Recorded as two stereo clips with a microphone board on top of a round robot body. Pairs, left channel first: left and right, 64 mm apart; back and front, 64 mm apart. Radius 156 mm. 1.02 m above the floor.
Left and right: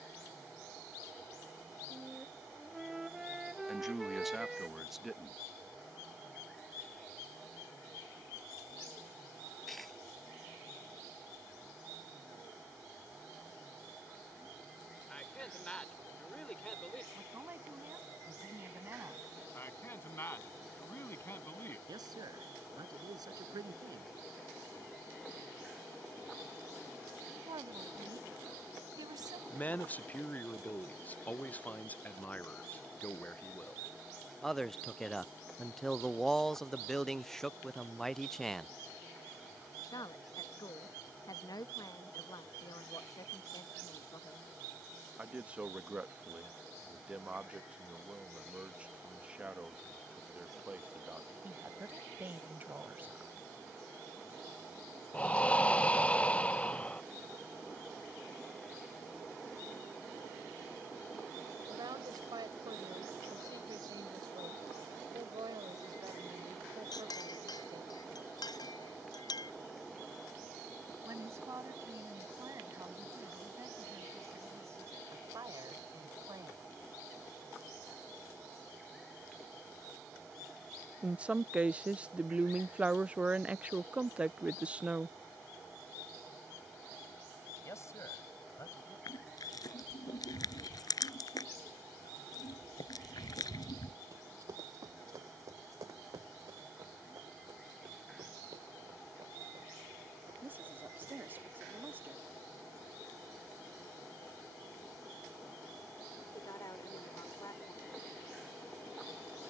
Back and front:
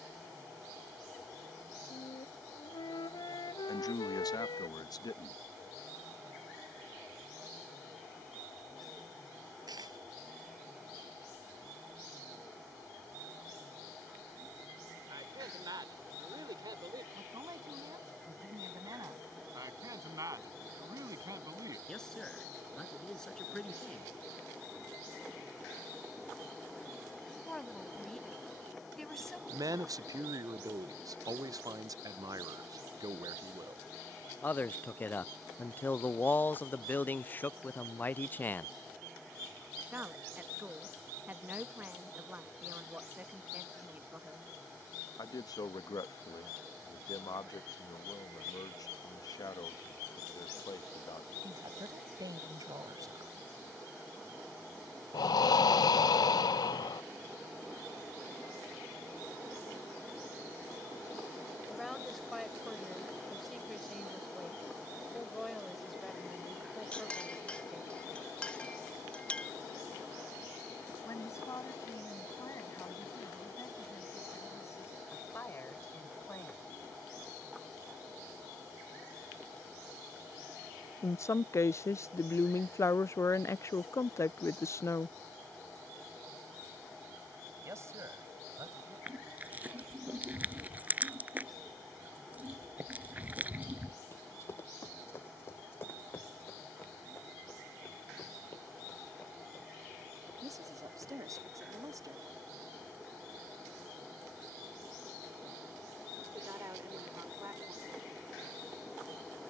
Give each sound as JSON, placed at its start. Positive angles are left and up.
{"t": 1.9, "sound": "a flute", "azimuth_deg": -175}
{"t": 3.7, "sound": "a man speaking", "azimuth_deg": -175}
{"t": 9.7, "sound": "a dropped coin", "azimuth_deg": 0}
{"t": 15.1, "sound": "a man speaking", "azimuth_deg": 15}
{"t": 17.1, "sound": "a woman speaking", "azimuth_deg": -30}
{"t": 19.5, "sound": "a man speaking", "azimuth_deg": 35}
{"t": 21.9, "sound": "a man speaking", "azimuth_deg": -100}
{"t": 27.5, "sound": "a woman speaking", "azimuth_deg": -95}
{"t": 29.5, "sound": "a man speaking", "azimuth_deg": 25}
{"t": 34.4, "sound": "a man speaking", "azimuth_deg": 170}
{"t": 39.8, "sound": "a woman speaking", "azimuth_deg": 65}
{"t": 45.2, "sound": "a man speaking", "azimuth_deg": -160}
{"t": 51.4, "sound": "a woman speaking", "azimuth_deg": -30}
{"t": 55.1, "sound": "breathing", "azimuth_deg": 160}
{"t": 61.7, "sound": "a woman speaking", "azimuth_deg": -90}
{"t": 66.9, "sound": "a clink", "azimuth_deg": 105}
{"t": 71.0, "sound": "a woman speaking", "azimuth_deg": -135}
{"t": 75.1, "sound": "a woman speaking", "azimuth_deg": -120}
{"t": 81.0, "sound": "a woman speaking", "azimuth_deg": -155}
{"t": 87.7, "sound": "a man speaking", "azimuth_deg": 45}
{"t": 89.1, "sound": "crushing", "azimuth_deg": 65}
{"t": 94.1, "sound": "running footsteps", "azimuth_deg": -130}
{"t": 100.4, "sound": "a woman speaking", "azimuth_deg": -30}
{"t": 106.3, "sound": "a woman speaking", "azimuth_deg": 50}